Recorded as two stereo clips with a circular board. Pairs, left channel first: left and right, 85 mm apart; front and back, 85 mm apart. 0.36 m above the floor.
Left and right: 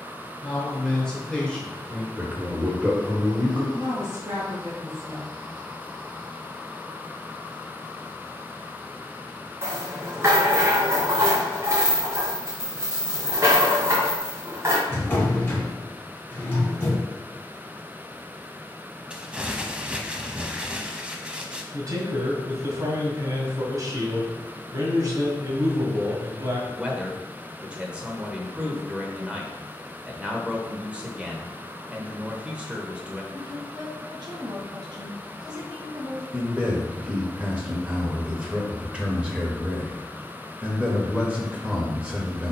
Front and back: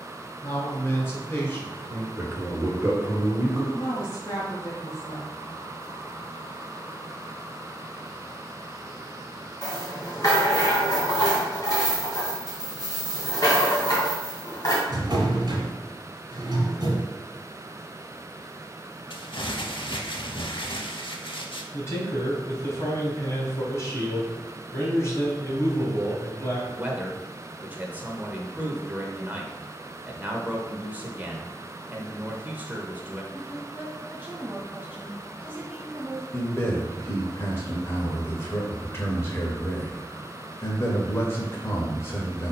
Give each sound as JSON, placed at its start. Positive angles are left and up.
{"t": 0.4, "sound": "a man speaking", "azimuth_deg": 20, "distance_m": 1.4}
{"t": 2.2, "sound": "a man speaking", "azimuth_deg": -140, "distance_m": 1.6}
{"t": 3.7, "sound": "a woman speaking", "azimuth_deg": -45, "distance_m": 2.0}
{"t": 9.6, "sound": "a rattle", "azimuth_deg": -40, "distance_m": 1.9}
{"t": 14.9, "sound": "a drawer", "azimuth_deg": 155, "distance_m": 1.5}
{"t": 19.1, "sound": "crumpling", "azimuth_deg": -15, "distance_m": 0.5}
{"t": 21.7, "sound": "a man speaking", "azimuth_deg": -50, "distance_m": 1.7}
{"t": 26.7, "sound": "a man speaking", "azimuth_deg": -145, "distance_m": 0.8}
{"t": 33.3, "sound": "a woman speaking", "azimuth_deg": -105, "distance_m": 2.0}
{"t": 36.3, "sound": "a man speaking", "azimuth_deg": -25, "distance_m": 0.9}